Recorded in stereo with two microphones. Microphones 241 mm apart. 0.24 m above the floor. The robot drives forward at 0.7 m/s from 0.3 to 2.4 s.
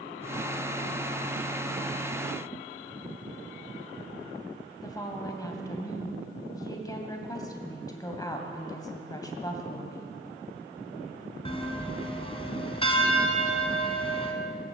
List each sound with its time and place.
4.8 s a woman speaking: 15° left (ahead or behind), 1.7 m
11.4 s a bell: 25° left (ahead or behind), 1.4 m